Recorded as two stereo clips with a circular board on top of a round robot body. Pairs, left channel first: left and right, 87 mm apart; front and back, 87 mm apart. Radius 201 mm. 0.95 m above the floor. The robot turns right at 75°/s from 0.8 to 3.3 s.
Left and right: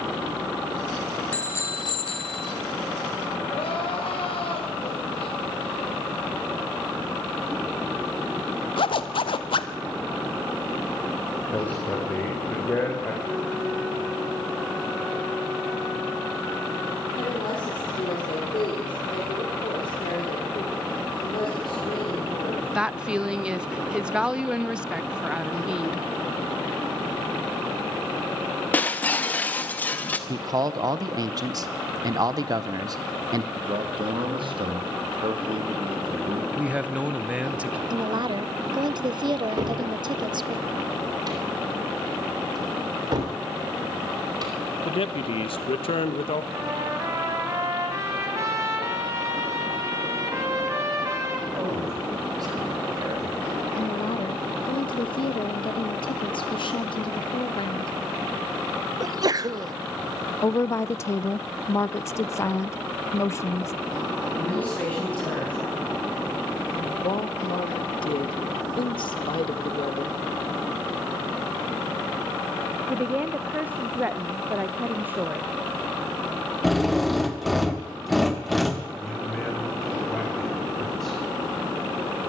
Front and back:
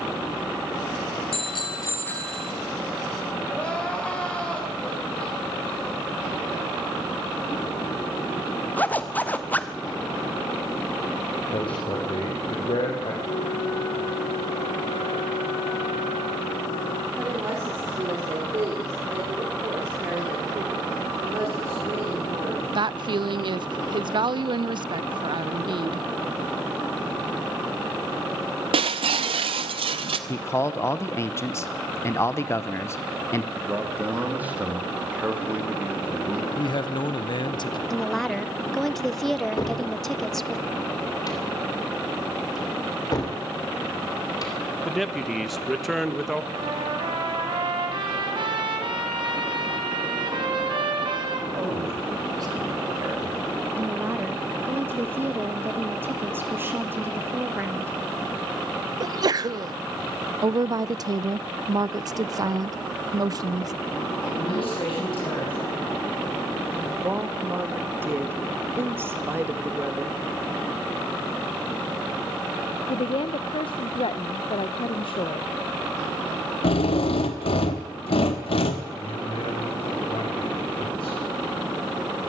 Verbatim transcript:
Seperti itu dan that feeling is his value and respect for Adam Bede. He called all the ancients and all the governors and dropped down on the stone. We have known a man to in the ladder, going to the theater and getting the tickets for the deputies returned without the theater and getting the tickets were shoved into the foreground. Over by the table, Margaret stood silent, motionless. Administration says what Margaret did, in spite of the weather. He began to curse and threaten, but I cut him short.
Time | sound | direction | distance
1.3 | a bicycle bell | 10° left | 3 m
3.5 | crying | 75° left | 4 m
8.8 | a zipper | 70° left | 1.3 m
11.5 | a man speaking | 20° left | 4 m
13.2 | a flute | 5° left | 3.5 m
17.1 | a woman speaking | 125° left | 4.5 m
22.7 | a woman speaking | 170° right | 0.6 m
28.7 | breaking glass | 165° left | 0.8 m
30.3 | a man speaking | 55° right | 1.1 m
33.5 | a man speaking | 110° right | 3 m
36.6 | a man speaking | 15° right | 1.0 m
37.9 | a woman speaking | 85° right | 1.0 m
39.6 | a cupboard door | 45° right | 3 m
44.9 | a man speaking | 90° left | 1.3 m
46.5 | a trumpet | 150° right | 4 m
51.5 | a man speaking | 135° right | 6.5 m
53.8 | a woman speaking | 115° left | 1.6 m
59.0 | a sneeze | 135° right | 0.6 m
60.4 | a woman speaking | 145° left | 0.7 m
64.3 | a woman speaking | 15° left | 7 m
66.7 | a woman speaking | 115° left | 1.8 m
72.9 | a woman speaking | 20° right | 0.7 m
76.6 | a drill | straight ahead | 1.3 m
79.0 | a man speaking | 5° left | 8 m